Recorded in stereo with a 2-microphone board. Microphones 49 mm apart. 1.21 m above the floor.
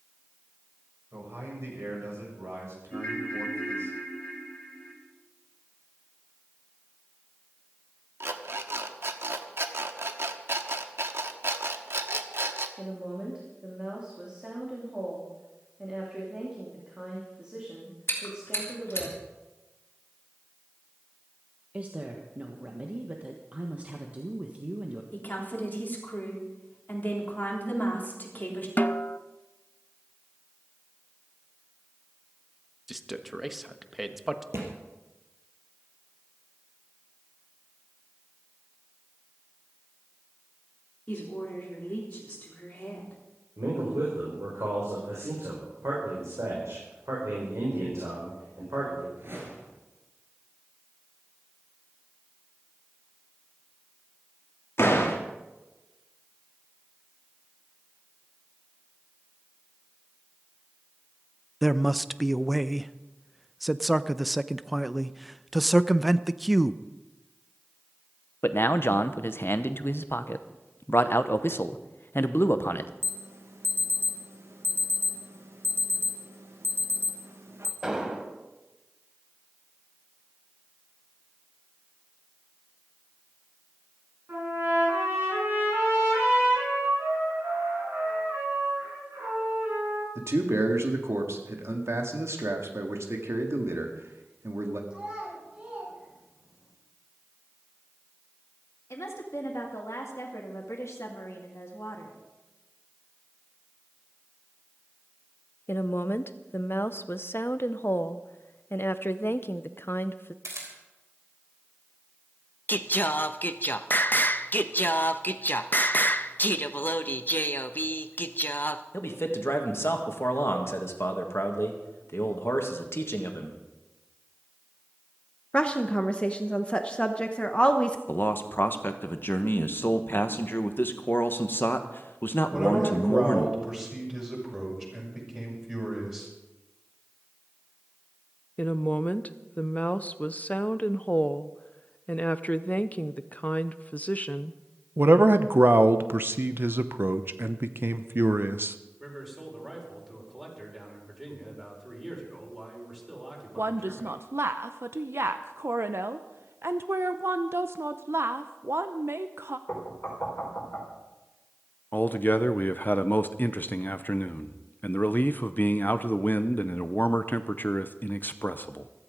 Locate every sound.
1.1 s a man speaking: 70° right (ahead or behind), 7 m
2.9 s a ringtone: 20° left (ahead or behind), 5 m
8.2 s an alarm clock: 60° right (ahead or behind), 1.1 m
12.8 s a woman speaking: 20° right (ahead or behind), 3 m
18.1 s chewing: 60° left (ahead or behind), 3.5 m
21.7 s a woman speaking: 35° right (ahead or behind), 1.4 m
25.1 s a woman speaking: 40° left (ahead or behind), 3.5 m
28.8 s a snare drum: 40° left (ahead or behind), 0.6 m
32.9 s a man speaking: 5° right (ahead or behind), 1.1 m
34.5 s a thud: 70° right (ahead or behind), 4 m
41.1 s a woman speaking: 30° left (ahead or behind), 4 m
43.6 s a man speaking: 85° right, 5 m
49.1 s a whoosh: 55° right (ahead or behind), 4 m
54.8 s a door slam: 60° left (ahead or behind), 2 m
61.6 s a man speaking: 5° right (ahead or behind), 0.5 m
68.4 s a man speaking: 55° left (ahead or behind), 0.9 m
73.0 s an alarm: 70° right (ahead or behind), 1.7 m
77.8 s an explosion: 10° right (ahead or behind), 2 m
84.3 s a trumpet: 60° right (ahead or behind), 6.5 m
90.2 s a man speaking: 75° right (ahead or behind), 1.9 m
94.9 s a child speaking: 25° right (ahead or behind), 9.5 m
98.9 s a woman speaking: 85° left, 2 m
105.7 s a woman speaking: 55° left (ahead or behind), 0.6 m
110.4 s a camera shutter: 80° right, 3.5 m
112.7 s singing: 40° left (ahead or behind), 0.7 m
118.9 s a man speaking: 65° left (ahead or behind), 1.8 m
125.5 s a woman speaking: 25° left (ahead or behind), 0.8 m
128.1 s a man speaking: 50° left (ahead or behind), 1.0 m
132.5 s a man speaking: 15° right (ahead or behind), 6.5 m
138.6 s a woman speaking: 30° left (ahead or behind), 0.6 m
145.0 s a man speaking: 55° right (ahead or behind), 0.8 m
149.0 s a man speaking: centre (ahead or behind), 4.5 m
153.6 s a woman speaking: 65° right (ahead or behind), 0.7 m
159.7 s knocking: 45° left (ahead or behind), 4.5 m
161.9 s a man speaking: 40° left (ahead or behind), 0.8 m